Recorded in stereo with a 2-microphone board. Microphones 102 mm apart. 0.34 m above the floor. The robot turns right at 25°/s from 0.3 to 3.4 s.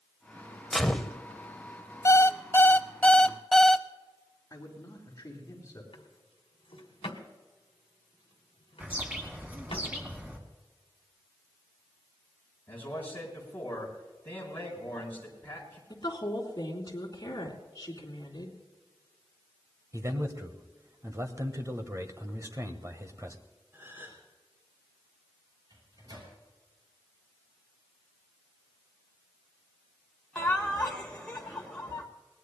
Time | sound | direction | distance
0.7 | a gunshot | centre (ahead or behind) | 0.8 m
2.0 | an alarm clock | 140° left | 0.6 m
4.5 | a man speaking | 30° left (ahead or behind) | 4.5 m
5.9 | a drawer | 70° left (ahead or behind) | 1.6 m
8.8 | a bird | 15° right (ahead or behind) | 2.0 m
12.7 | a man speaking | 20° left (ahead or behind) | 4.5 m
15.9 | a woman speaking | 40° left (ahead or behind) | 3 m
19.9 | a man speaking | 35° right (ahead or behind) | 1.2 m
23.7 | a gasp | 25° right (ahead or behind) | 4 m
25.7 | a microwave | 45° right (ahead or behind) | 6.5 m
30.4 | laughter | 10° left (ahead or behind) | 1.5 m